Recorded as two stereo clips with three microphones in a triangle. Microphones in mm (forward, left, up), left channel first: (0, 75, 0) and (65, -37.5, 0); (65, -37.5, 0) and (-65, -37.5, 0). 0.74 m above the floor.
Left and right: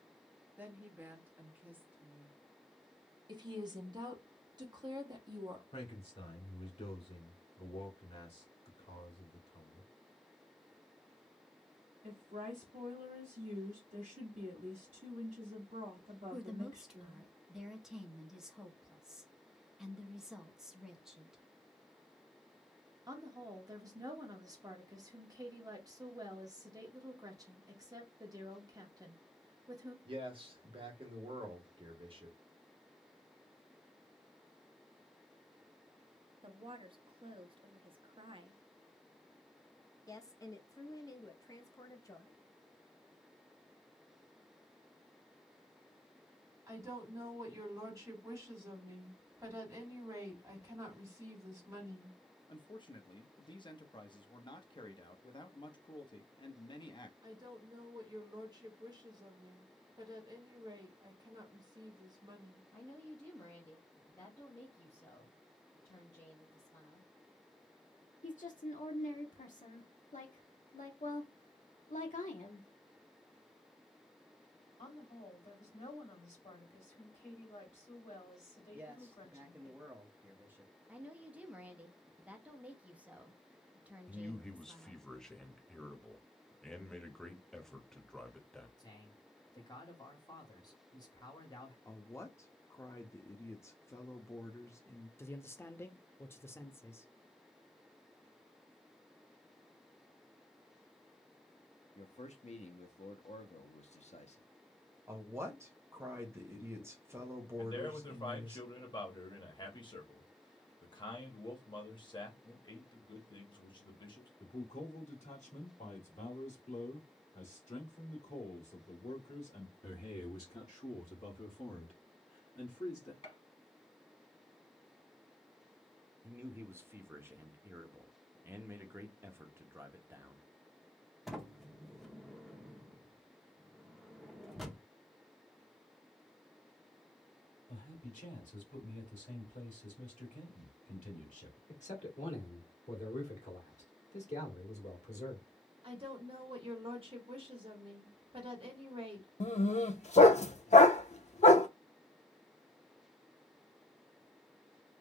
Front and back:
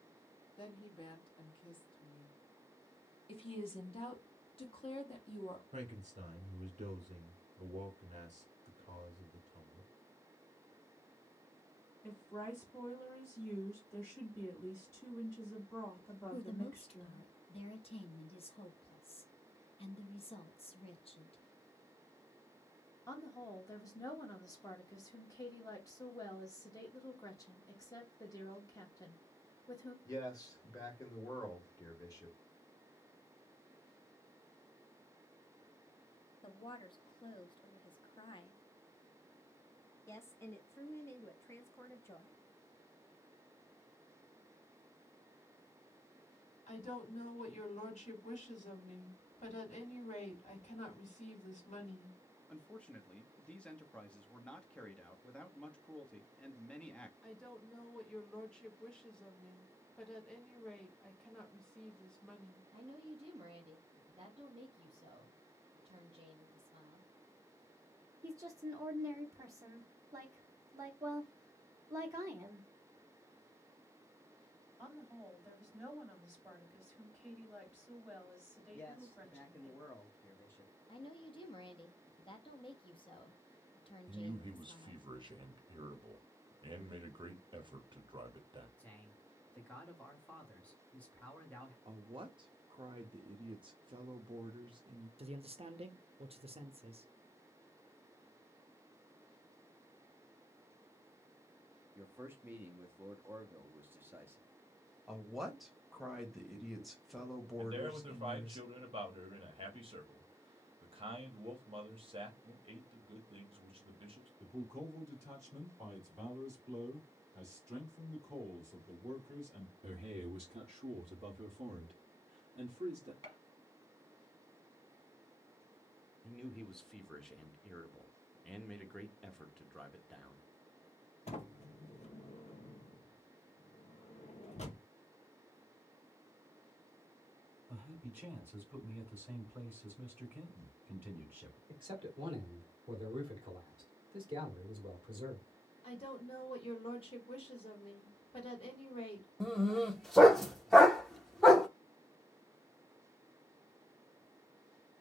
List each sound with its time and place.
0.6 s a woman speaking: 10° left, 1.2 m
3.3 s a woman speaking: 20° right, 1.2 m
5.7 s a man speaking: 155° left, 1.6 m
12.0 s a woman speaking: 70° right, 1.2 m
16.3 s a woman speaking: 25° left, 0.8 m
23.1 s a woman speaking: 30° right, 1.1 m
30.1 s a man speaking: 50° right, 1.4 m
36.4 s a woman speaking: 35° right, 0.6 m
40.1 s a woman speaking: 60° left, 0.8 m
46.7 s a woman speaking: 5° left, 1.8 m
52.5 s a man speaking: 75° left, 0.8 m
57.2 s a woman speaking: 80° right, 1.0 m
62.7 s a woman speaking: 165° left, 1.2 m
68.2 s a woman speaking: 115° left, 1.3 m
74.8 s a woman speaking: 100° left, 2.0 m
78.7 s a man speaking: 20° right, 0.7 m
80.9 s a woman speaking: 15° left, 0.8 m
84.1 s a man speaking: 155° right, 0.7 m
88.8 s a man speaking: 75° left, 1.3 m
91.8 s a woman speaking: 175° left, 0.5 m
95.2 s a man speaking: 175° right, 0.6 m
102.0 s a man speaking: 110° left, 0.8 m
105.1 s a woman speaking: 90° right, 1.1 m
107.6 s a man speaking: 155° left, 1.1 m
114.4 s a man speaking: 115° left, 1.9 m
119.8 s a man speaking: 160° left, 1.6 m
123.2 s a gunshot: 150° left, 1.0 m
126.2 s a man speaking: 75° right, 0.6 m
131.3 s a sliding door: 30° left, 0.7 m
137.7 s a man speaking: 105° left, 1.8 m
141.7 s a man speaking: 135° left, 1.5 m
145.8 s a woman speaking: 30° right, 1.5 m
149.4 s a dog barking: 85° left, 0.5 m